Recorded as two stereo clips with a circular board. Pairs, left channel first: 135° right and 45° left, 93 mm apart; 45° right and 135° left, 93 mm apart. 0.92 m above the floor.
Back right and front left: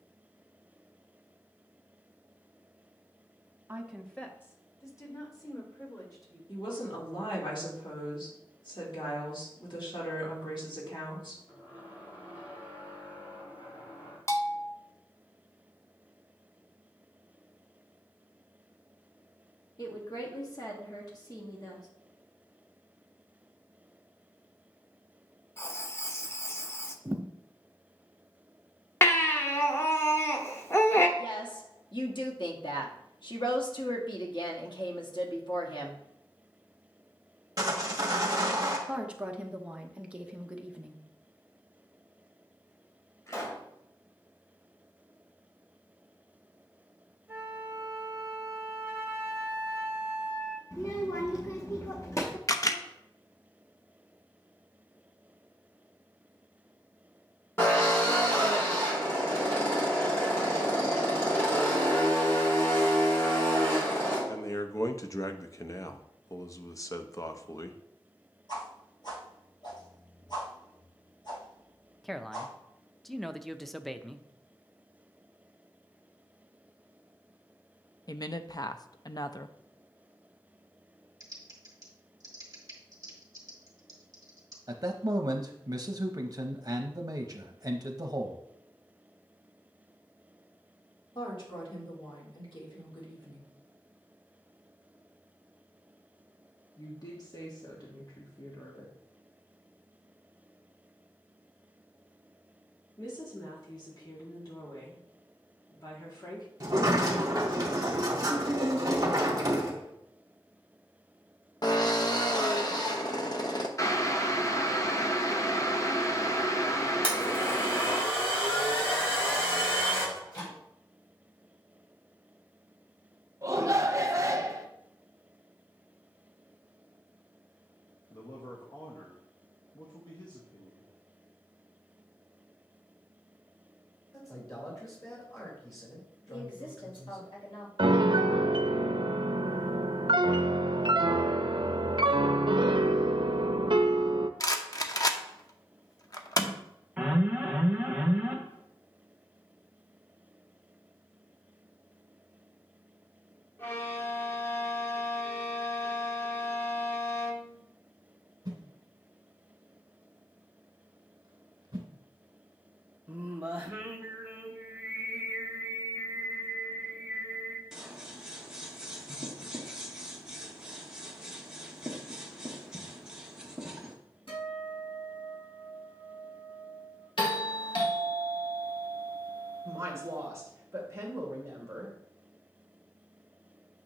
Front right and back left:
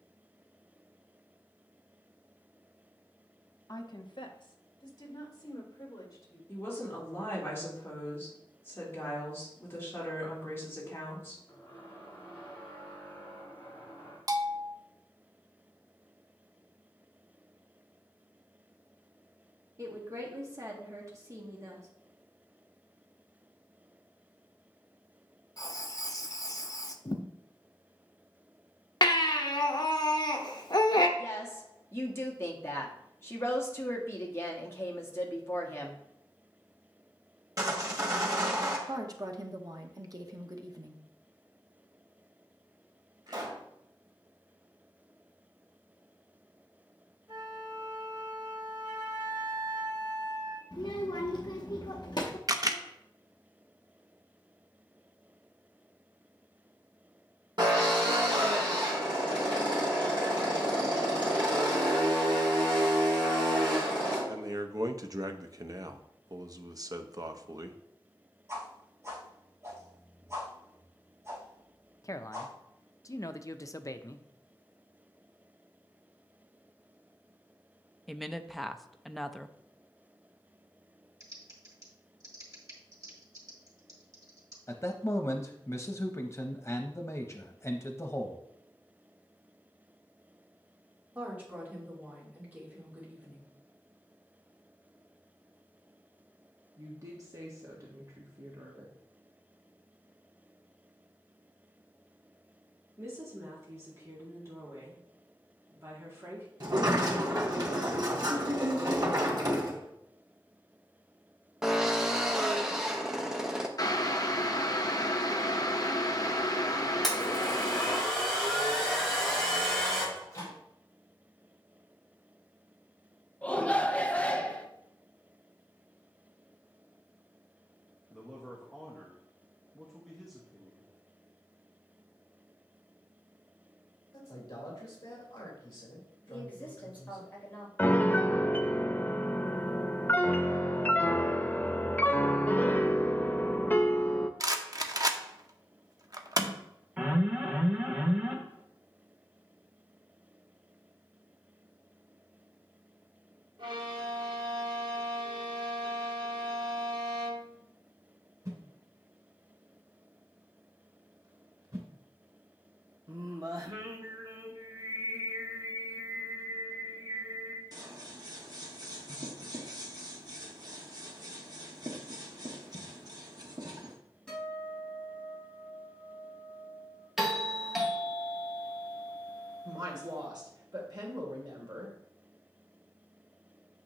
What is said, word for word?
I confess, this did not seem a privilege to you. He wasn't alive, I suppose, said Giles, with a shudder on Grace's account. It would greatly sadden her to see me thus. Yes, you do think that. She rose to her feet again and came and stood before him. Marge brought him the wine and gave him good evening. No one could be got. And they are going to drag the canal, Elizabeth said thoughtfully. Caroline, do you know that you have disobeyed me? A minute passed, another. At that moment, Missus Hoopington and the Major entered the hall. Marge brought him the wine and gave him good evening. You did say so, Dmitri Fyodorovich. Missus Matthews appeared in the doorway. By her frank... The lover of honor, what will be his opinion? That's idolatrous bad art, he said. The existence of economic... Mine's lost, but Pen will remember.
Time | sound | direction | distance
3.7 | a woman speaking | 10° right | 0.9 m
6.5 | a woman speaking | 110° right | 3 m
11.5 | a squeak | 110° right | 4 m
14.3 | a bell | 175° left | 0.7 m
19.8 | a woman speaking | 175° right | 1.7 m
25.6 | writing | 80° right | 0.7 m
27.1 | a thud | 20° right | 0.7 m
29.0 | a baby crying | 75° right | 1.0 m
31.2 | a woman speaking | 105° right | 1.5 m
37.6 | sawing | 90° left | 1.6 m
38.9 | a woman speaking | 120° left | 1.0 m
43.3 | a pop | 175° left | 1.6 m
47.3 | a flute | 110° left | 1.8 m
50.7 | a child speaking | 80° right | 0.6 m
52.5 | a camera shutter | 175° left | 0.7 m
57.6 | a drill | 165° left | 4.5 m
64.3 | a man speaking | 175° left | 0.7 m
68.5 | a whoosh | 170° right | 3 m
72.0 | a man speaking | 45° right | 0.5 m
78.1 | a woman speaking | 140° right | 0.5 m
81.2 | typing on a keyboard | 90° left | 2 m
84.7 | a man speaking | 5° left | 0.7 m
91.2 | a woman speaking | 155° right | 3 m
96.8 | a woman speaking | 175° right | 1.4 m
103.0 | a woman speaking | 170° right | 2 m
106.6 | a sliding door | 95° left | 1.7 m
111.6 | a drill | 145° right | 1.1 m
113.8 | boiling | 85° right | 0.8 m
117.0 | a blender | 135° right | 4 m
120.2 | a microwave | 100° right | 4.5 m
123.4 | a shout | 20° left | 0.9 m
128.1 | a man speaking | 140° right | 1.3 m
134.1 | a man speaking | 90° right | 3.5 m
136.2 | a woman speaking | 115° right | 4 m
137.8 | a piano | 25° left | 0.5 m
144.4 | a rattle | straight behind | 0.8 m
147.0 | an alarm | 95° left | 1.4 m
153.6 | a violin | 165° left | 1.3 m
158.4 | a whoosh | 90° left | 2 m
163.1 | singing | 110° left | 1.3 m
167.7 | scissors | 125° left | 1.3 m
174.3 | a guitar | 130° right | 4.5 m
177.2 | a doorbell | 140° right | 1.9 m
179.7 | a woman speaking | 100° left | 1.7 m